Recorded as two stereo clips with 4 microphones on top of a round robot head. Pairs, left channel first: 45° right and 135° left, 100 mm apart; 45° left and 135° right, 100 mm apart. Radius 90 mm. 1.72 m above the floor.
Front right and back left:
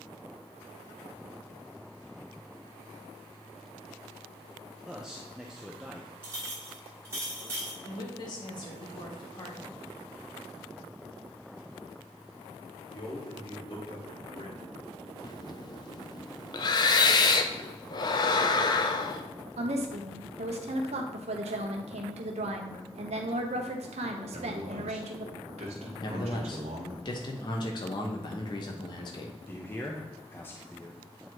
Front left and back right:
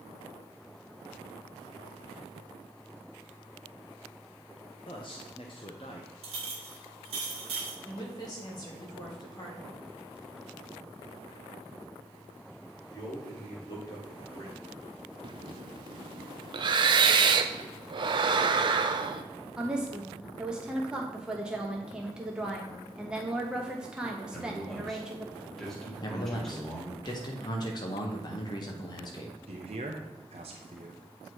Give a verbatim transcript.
Plus, next to a dike. And with this answer, Igor departed. The old Indian looked up and grinned. On this evening, it was ten o'clock before the gentlemen came to the drawing room, and then Lord Rufford's time was spent in arranging the... Distant Nevertheless, along. distant objects along the boundaries of the landscape. Do you hear? asked Theo.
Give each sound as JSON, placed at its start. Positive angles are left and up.
{"t": 4.9, "sound": "a man speaking", "azimuth_deg": 50, "distance_m": 0.6}
{"t": 6.2, "sound": "a clink", "azimuth_deg": -160, "distance_m": 1.5}
{"t": 7.9, "sound": "a woman speaking", "azimuth_deg": -5, "distance_m": 2.5}
{"t": 12.9, "sound": "a man speaking", "azimuth_deg": -5, "distance_m": 1.8}
{"t": 15.2, "sound": "breathing", "azimuth_deg": -95, "distance_m": 0.5}
{"t": 19.6, "sound": "a woman speaking", "azimuth_deg": 145, "distance_m": 1.0}
{"t": 24.3, "sound": "a man speaking", "azimuth_deg": 130, "distance_m": 1.5}
{"t": 26.0, "sound": "a man speaking", "azimuth_deg": 0, "distance_m": 1.0}
{"t": 29.5, "sound": "a man speaking", "azimuth_deg": -115, "distance_m": 0.7}